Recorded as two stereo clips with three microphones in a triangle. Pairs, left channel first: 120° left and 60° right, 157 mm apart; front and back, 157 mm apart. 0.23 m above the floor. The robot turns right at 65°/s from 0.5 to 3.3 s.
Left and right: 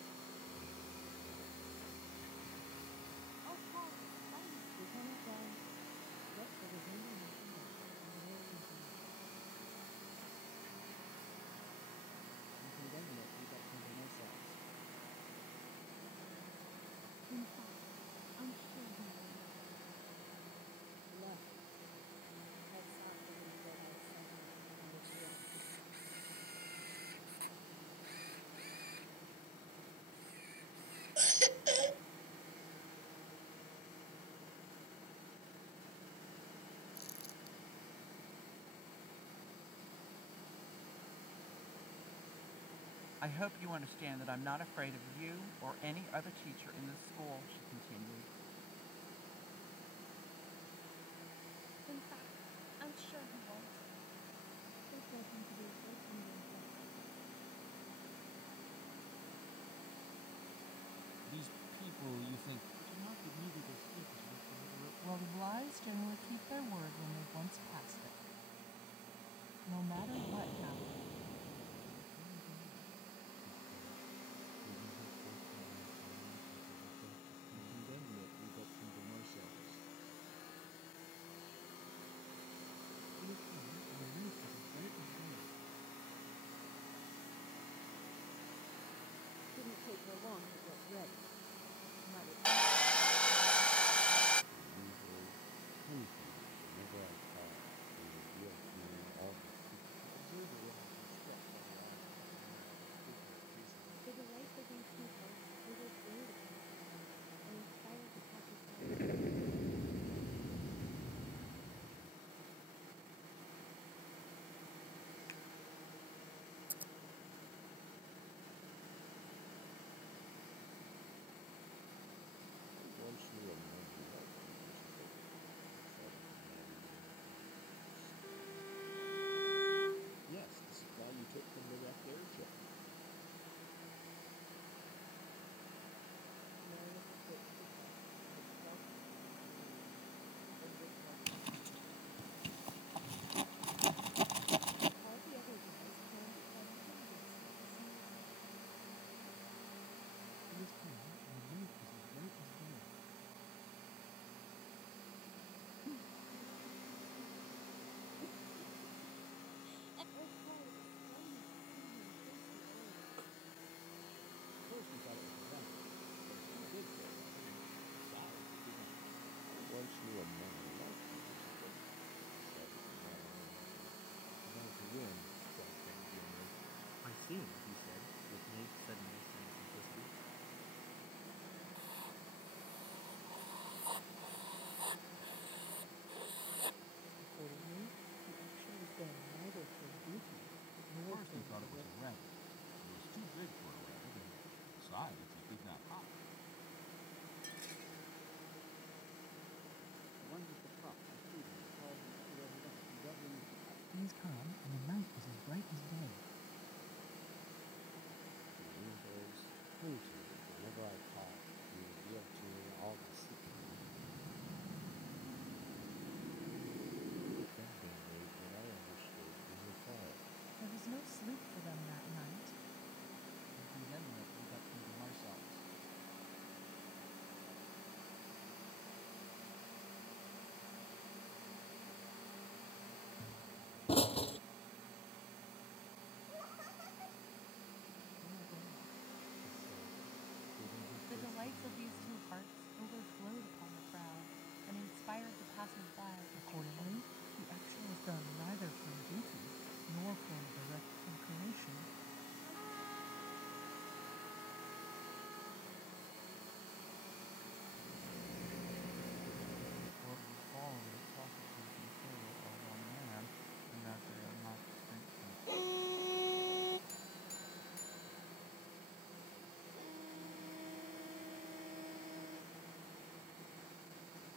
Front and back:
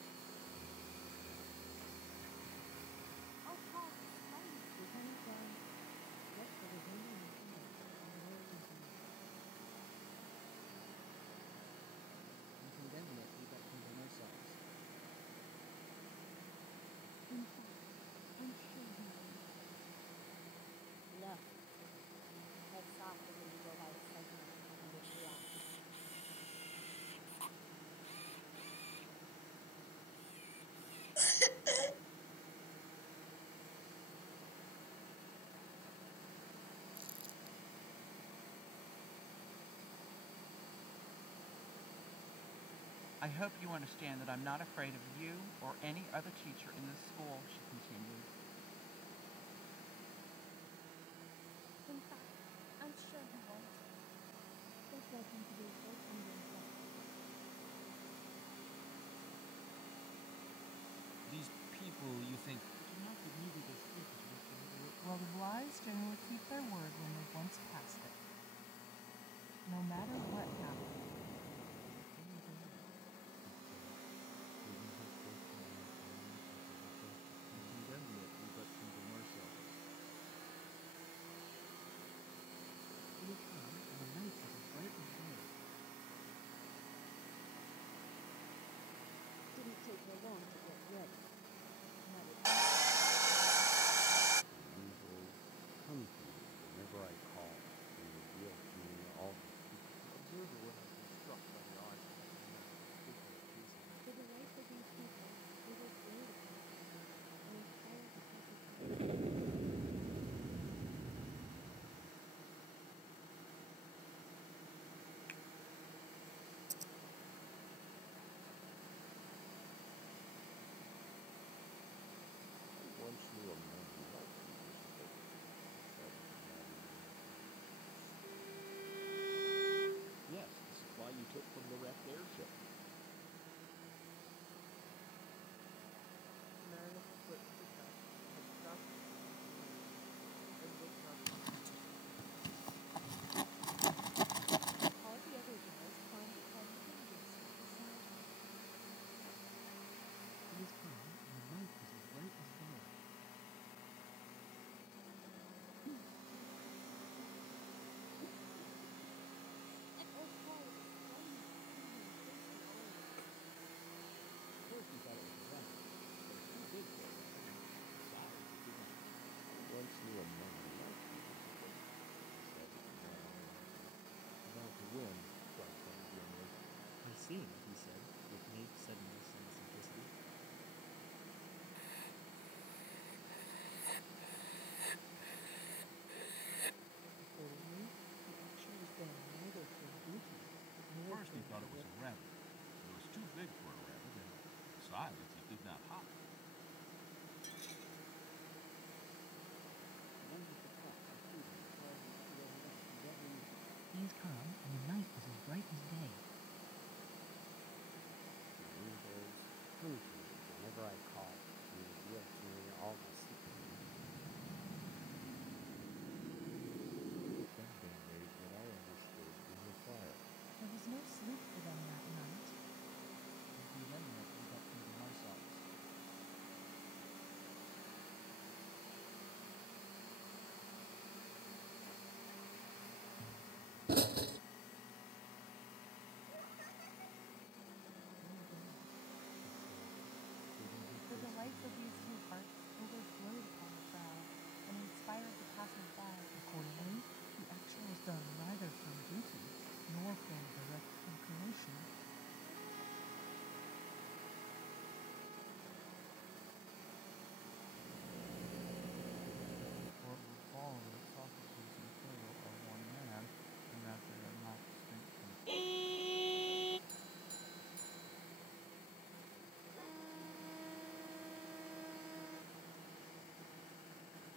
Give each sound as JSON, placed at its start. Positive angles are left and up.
{"t": 3.5, "sound": "a woman speaking", "azimuth_deg": -110}
{"t": 4.8, "sound": "a woman speaking", "azimuth_deg": -10}
{"t": 6.6, "sound": "a woman speaking", "azimuth_deg": -30}
{"t": 12.6, "sound": "a man speaking", "azimuth_deg": 160}
{"t": 17.3, "sound": "a woman speaking", "azimuth_deg": -5}
{"t": 21.1, "sound": "a woman speaking", "azimuth_deg": -80}
{"t": 25.0, "sound": "a camera shutter", "azimuth_deg": -50}
{"t": 31.2, "sound": "a baby crying", "azimuth_deg": -70}
{"t": 37.0, "sound": "crumpling", "azimuth_deg": 120}
{"t": 43.2, "sound": "a woman speaking", "azimuth_deg": -115}
{"t": 51.9, "sound": "a woman speaking", "azimuth_deg": -140}
{"t": 54.7, "sound": "a woman speaking", "azimuth_deg": 125}
{"t": 61.3, "sound": "a man speaking", "azimuth_deg": -90}
{"t": 62.8, "sound": "a man speaking", "azimuth_deg": -20}
{"t": 65.0, "sound": "a woman speaking", "azimuth_deg": -40}
{"t": 70.0, "sound": "an explosion", "azimuth_deg": 70}
{"t": 72.2, "sound": "a man speaking", "azimuth_deg": -70}
{"t": 77.5, "sound": "a man speaking", "azimuth_deg": -100}
{"t": 83.2, "sound": "a man speaking", "azimuth_deg": -80}
{"t": 89.5, "sound": "a woman speaking", "azimuth_deg": 45}
{"t": 92.5, "sound": "sawing", "azimuth_deg": -175}
{"t": 94.5, "sound": "a man speaking", "azimuth_deg": -75}
{"t": 100.0, "sound": "a man speaking", "azimuth_deg": -60}
{"t": 104.1, "sound": "a woman speaking", "azimuth_deg": -150}
{"t": 108.8, "sound": "an explosion", "azimuth_deg": 130}
{"t": 115.3, "sound": "a finger snap", "azimuth_deg": 70}
{"t": 116.7, "sound": "scissors", "azimuth_deg": -140}
{"t": 122.7, "sound": "a man speaking", "azimuth_deg": -75}
{"t": 128.2, "sound": "a violin", "azimuth_deg": -165}
{"t": 130.3, "sound": "a man speaking", "azimuth_deg": 95}
{"t": 136.6, "sound": "a woman speaking", "azimuth_deg": -100}
{"t": 141.3, "sound": "a zipper", "azimuth_deg": -45}
{"t": 145.0, "sound": "a woman speaking", "azimuth_deg": 85}
{"t": 150.5, "sound": "a man speaking", "azimuth_deg": -90}
{"t": 155.9, "sound": "a giggle", "azimuth_deg": 25}
{"t": 160.1, "sound": "a woman speaking", "azimuth_deg": 135}
{"t": 163.2, "sound": "a snare drum", "azimuth_deg": -5}
{"t": 164.7, "sound": "a man speaking", "azimuth_deg": -25}
{"t": 169.5, "sound": "a man speaking", "azimuth_deg": -20}
{"t": 174.5, "sound": "a man speaking", "azimuth_deg": 115}
{"t": 177.0, "sound": "a man speaking", "azimuth_deg": -160}
{"t": 181.8, "sound": "writing", "azimuth_deg": 0}
{"t": 187.2, "sound": "a woman speaking", "azimuth_deg": -135}
{"t": 191.1, "sound": "a man speaking", "azimuth_deg": 90}
{"t": 197.4, "sound": "dishes clattering", "azimuth_deg": -40}
{"t": 200.2, "sound": "a man speaking", "azimuth_deg": 30}
{"t": 203.9, "sound": "a man speaking", "azimuth_deg": 105}
{"t": 208.6, "sound": "a man speaking", "azimuth_deg": -105}
{"t": 213.5, "sound": "a whoosh", "azimuth_deg": -45}
{"t": 217.6, "sound": "a man speaking", "azimuth_deg": -110}
{"t": 220.6, "sound": "a woman speaking", "azimuth_deg": -155}
{"t": 223.6, "sound": "a man speaking", "azimuth_deg": 20}
{"t": 233.2, "sound": "a pop", "azimuth_deg": 170}
{"t": 236.3, "sound": "laughter", "azimuth_deg": 10}
{"t": 238.2, "sound": "a man speaking", "azimuth_deg": 15}
{"t": 241.1, "sound": "a woman speaking", "azimuth_deg": 40}
{"t": 246.4, "sound": "a woman speaking", "azimuth_deg": -15}
{"t": 252.4, "sound": "a trumpet", "azimuth_deg": -140}
{"t": 257.7, "sound": "a rattle", "azimuth_deg": 130}
{"t": 260.0, "sound": "a man speaking", "azimuth_deg": 60}
{"t": 265.5, "sound": "a violin", "azimuth_deg": 50}
{"t": 266.9, "sound": "a buzzer", "azimuth_deg": 120}
{"t": 269.7, "sound": "a violin", "azimuth_deg": -100}